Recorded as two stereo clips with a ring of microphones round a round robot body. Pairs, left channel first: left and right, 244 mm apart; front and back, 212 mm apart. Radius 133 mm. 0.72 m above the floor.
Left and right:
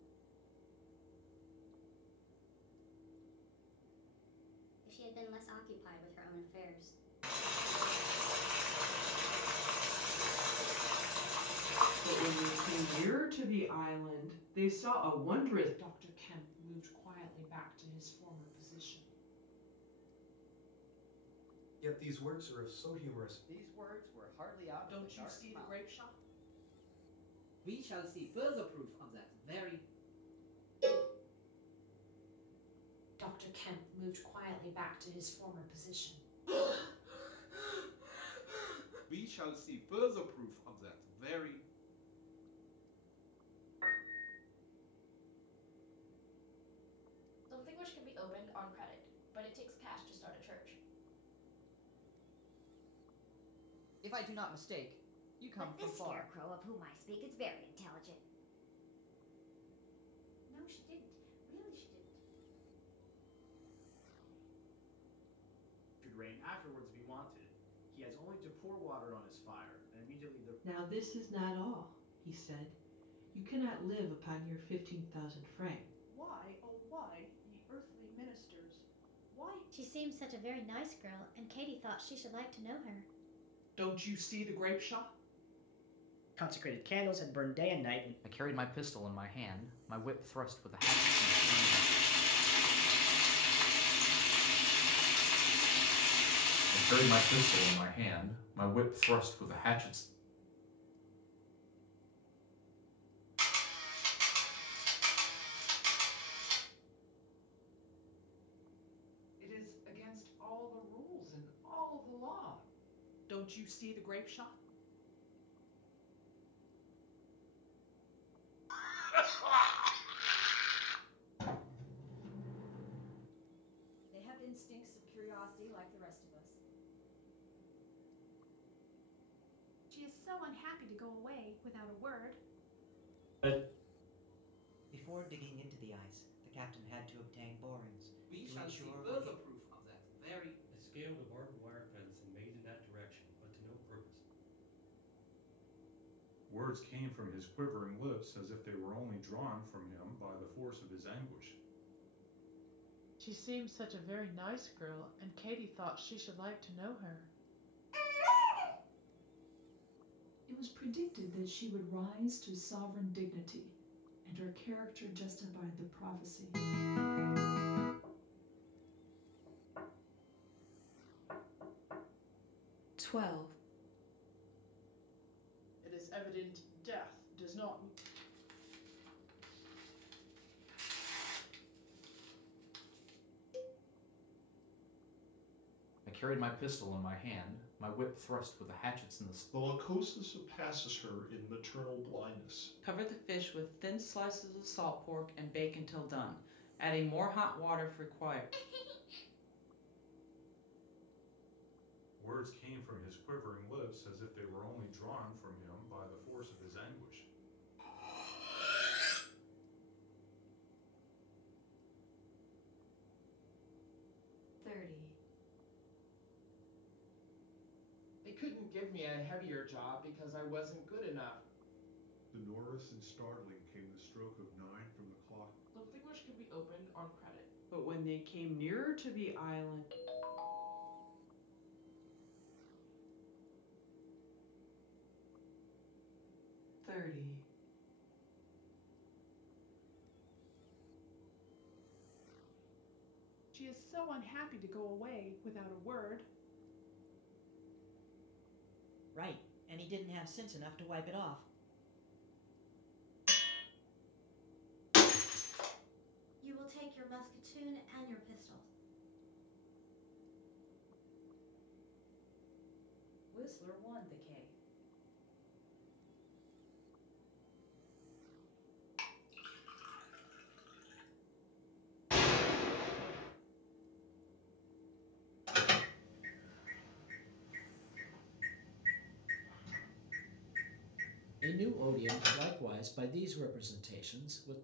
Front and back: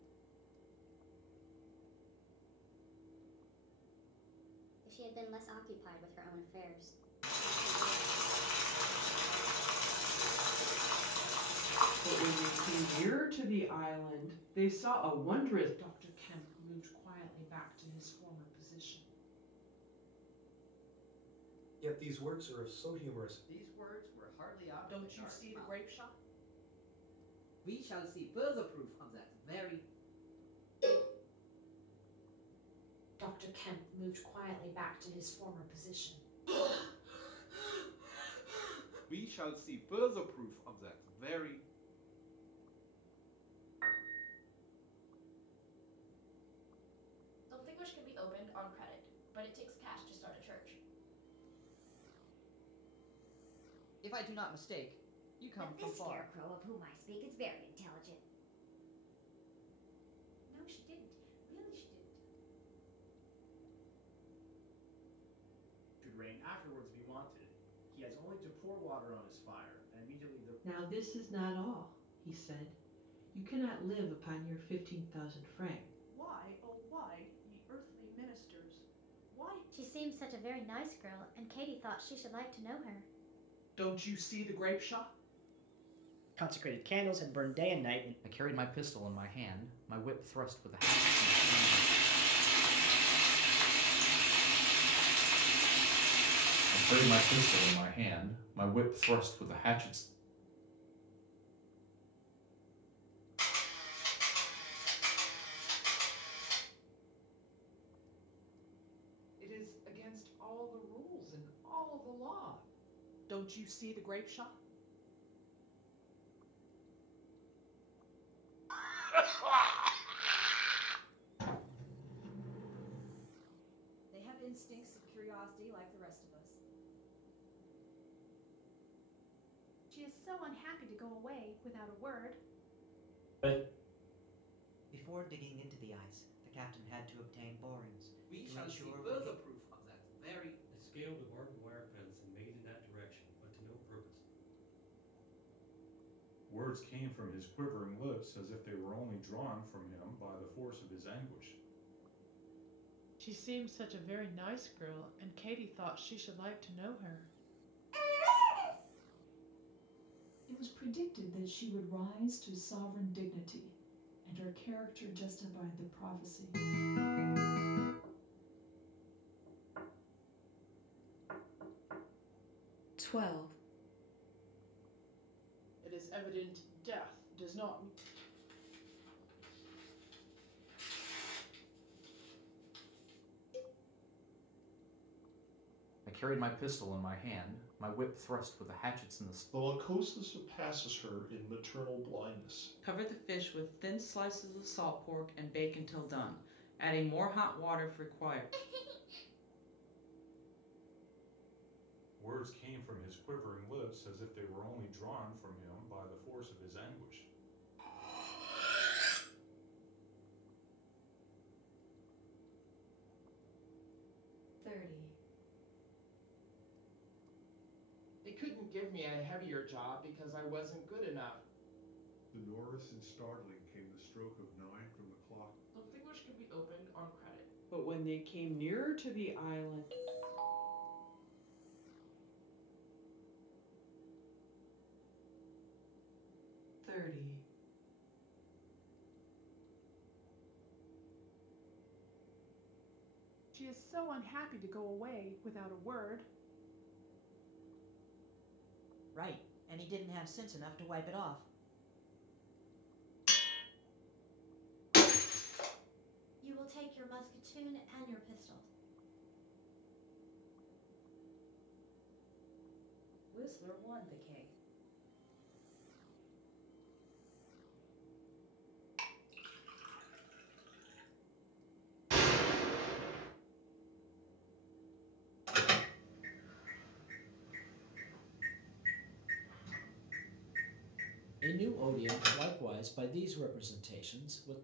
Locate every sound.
4.8 s a woman speaking: 105° left, 1.5 m
7.2 s boiling: 5° right, 0.6 m
12.0 s a woman speaking: 85° right, 1.5 m
15.8 s a woman speaking: 150° left, 2 m
21.8 s a man speaking: 115° left, 1.8 m
23.5 s a man speaking: 10° right, 1.0 m
24.9 s a woman speaking: 100° left, 1.7 m
27.6 s a man speaking: 60° right, 0.9 m
30.8 s a cowbell: 40° right, 1.4 m
33.2 s a woman speaking: 100° right, 1.6 m
36.5 s breathing: 170° right, 0.8 m
39.1 s a man speaking: 80° left, 0.9 m
43.8 s a piano: 160° right, 1.0 m
47.5 s a woman speaking: straight behind, 1.7 m
54.0 s a man speaking: 40° right, 0.6 m
55.6 s a woman speaking: straight behind, 0.7 m
60.5 s a woman speaking: 170° left, 1.8 m
66.0 s a man speaking: 145° left, 2 m
70.6 s a woman speaking: 100° right, 1.2 m
76.1 s a woman speaking: 165° left, 1.5 m
79.7 s a woman speaking: 110° right, 0.6 m
83.8 s a woman speaking: 35° right, 1.0 m
86.4 s a man speaking: 135° left, 0.6 m
88.2 s a man speaking: 175° left, 0.6 m
90.8 s frying: 100° left, 1.9 m
96.7 s a man speaking: 125° left, 1.4 m
99.0 s a finger snap: 100° right, 0.8 m
103.4 s a camera shutter: 75° right, 1.1 m
109.4 s a woman speaking: 110° left, 1.9 m
113.3 s a woman speaking: 110° left, 0.8 m
118.7 s a cough: 95° left, 0.6 m
121.4 s a sliding door: 15° left, 1.2 m
124.1 s a woman speaking: 120° left, 0.9 m
129.9 s a woman speaking: 95° right, 0.8 m
133.4 s hammering: 100° right, 1.5 m
134.9 s a man speaking: 135° right, 0.9 m
138.3 s a man speaking: 85° right, 1.5 m
140.7 s a man speaking: 40° right, 1.4 m
146.5 s a man speaking: 45° right, 1.1 m
153.2 s a woman speaking: 150° right, 0.6 m
157.9 s a baby crying: 170° left, 2.0 m
160.5 s a woman speaking: 60° right, 1.3 m
166.5 s a guitar: straight ahead, 0.6 m
168.0 s knocking: 160° left, 1.9 m
173.0 s a woman speaking: 45° left, 0.7 m
175.8 s a woman speaking: 120° left, 1.5 m
178.0 s tearing paper: 70° right, 0.7 m
183.5 s a cowbell: straight ahead, 0.9 m
186.1 s a man speaking: 115° left, 1.0 m
189.5 s a man speaking: 120° left, 1.3 m
192.8 s a woman speaking: 40° left, 0.9 m
198.5 s a giggle: 105° left, 0.8 m
202.2 s a man speaking: 120° left, 1.8 m
207.8 s cutlery clinking: 145° left, 0.8 m
214.6 s a woman speaking: 140° left, 2 m
218.2 s a woman speaking: 115° left, 2.0 m
222.3 s a man speaking: 50° right, 0.8 m
225.7 s a woman speaking: 165° left, 2.5 m
227.7 s a woman speaking: 60° left, 1.0 m
229.9 s a ringtone: 115° left, 0.9 m
236.8 s a woman speaking: 165° left, 2 m
243.5 s a woman speaking: 115° left, 0.8 m
249.2 s a man speaking: 120° right, 0.6 m
253.3 s a bell: 10° right, 0.7 m
254.9 s breaking glass: 45° left, 0.6 m
256.4 s a woman speaking: 125° right, 1.5 m
263.3 s a woman speaking: 145° left, 1.6 m
269.0 s a clink: 125° left, 1.0 m
272.1 s a gunshot: 175° left, 1.8 m
275.5 s an alarm: 145° right, 2.0 m
281.4 s a man speaking: 125° right, 0.7 m